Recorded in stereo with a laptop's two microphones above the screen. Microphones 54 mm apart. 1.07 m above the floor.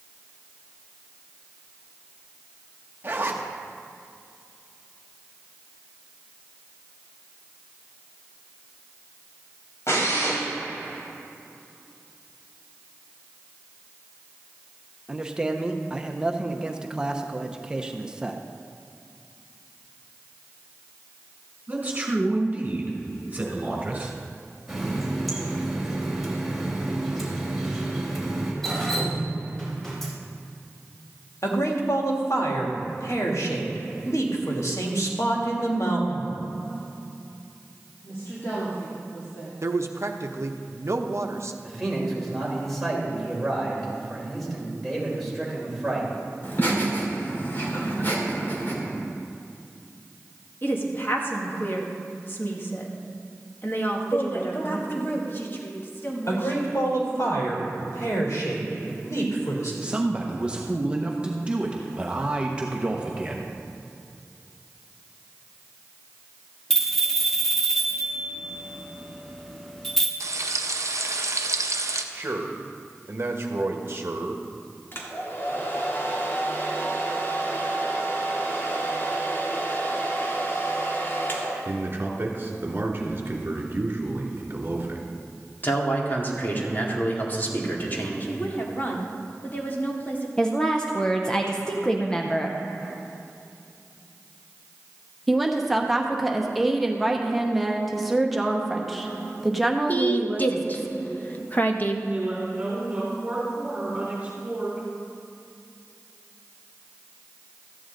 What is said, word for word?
Understand me, I have nothing against a classical education as such. That's true indeed, said the laundress. A great ball of fire, pear-shaped, leaped for the same spot in the mountain. Mister Delafield was there. There was practically no water. The Phoenix was not in sight when he arrived, and for an instant David was stricken with fright. It is passing clear, Smee said, and they all fidgeted around. A great ball of fire, pear-shaped, leaped for this. Somebody was fool enough to do it, but I took it off again. Sure, and that's right, sir. In the tropics, the margin is converted usually into loafing. Tell why concentration naturally helps the speaker to change. He would have run, but there was no place of... His last words I distinctly remember. He went to South Africa as aide and right-hand man to Sir John French, the general he who did it, cried David. He left no, no, quarter, quarter unexplored.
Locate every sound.
3.0 s a zipper: 40° right (ahead or behind), 1.0 m
9.9 s a drill: 60° left (ahead or behind), 4.5 m
15.1 s a man speaking: 15° right (ahead or behind), 0.7 m
21.7 s a man speaking: 25° right (ahead or behind), 4 m
24.7 s a running tap: 5° right (ahead or behind), 3.5 m
28.6 s dripping: 5° left (ahead or behind), 4 m
31.4 s a man speaking: 70° left (ahead or behind), 1.7 m
38.0 s a woman speaking: 50° left (ahead or behind), 2.5 m
39.6 s a man speaking: 60° right (ahead or behind), 0.9 m
41.6 s a man speaking: centre (ahead or behind), 4 m
46.4 s laughter: 40° left (ahead or behind), 4 m
50.6 s a woman speaking: 40° left (ahead or behind), 1.9 m
54.1 s a woman speaking: 40° left (ahead or behind), 1.6 m
56.3 s a man speaking: 80° left, 3.5 m
59.8 s a man speaking: 20° right (ahead or behind), 0.9 m
66.7 s a bell: 5° left (ahead or behind), 1.0 m
70.2 s frying: 65° right (ahead or behind), 0.7 m
72.1 s a man speaking: 45° right (ahead or behind), 1.4 m
74.9 s a hair dryer: 45° left (ahead or behind), 1.7 m
81.7 s a man speaking: 40° right (ahead or behind), 2.5 m
85.6 s a man speaking: 35° left (ahead or behind), 2 m
88.2 s a woman speaking: 35° left (ahead or behind), 2 m
90.4 s a woman speaking: 15° left (ahead or behind), 0.6 m
95.3 s a woman speaking: centre (ahead or behind), 0.9 m
99.9 s a woman speaking: 35° left (ahead or behind), 1.1 m
102.1 s a woman speaking: 30° right (ahead or behind), 4 m